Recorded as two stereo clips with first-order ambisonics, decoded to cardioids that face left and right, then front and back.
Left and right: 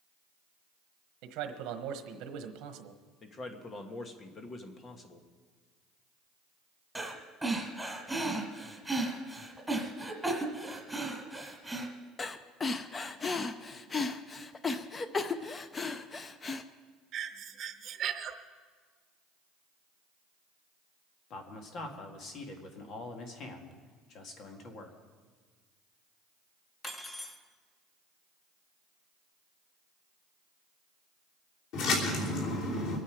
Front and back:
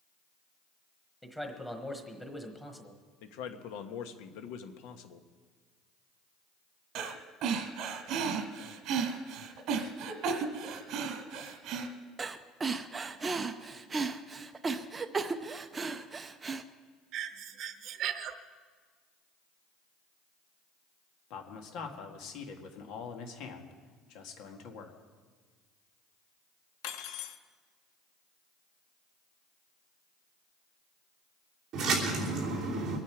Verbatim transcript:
They tried to put on more speed, but it was impossible. They tried to put on more speed, but it was impossible. Baba Mustafa was seated with an awl in his hand, just going to work.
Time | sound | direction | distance
1.2 | a man speaking | 85° right | 1.2 m
3.2 | a man speaking | 20° left | 1.3 m
7.0 | breathing | 175° right | 1.3 m
12.2 | breathing | 135° left | 0.5 m
17.1 | breathing | 140° right | 0.7 m
21.3 | a man speaking | 35° left | 1.8 m
26.8 | cutlery clinking | 10° left | 1.0 m
31.7 | a splash | 120° left | 3 m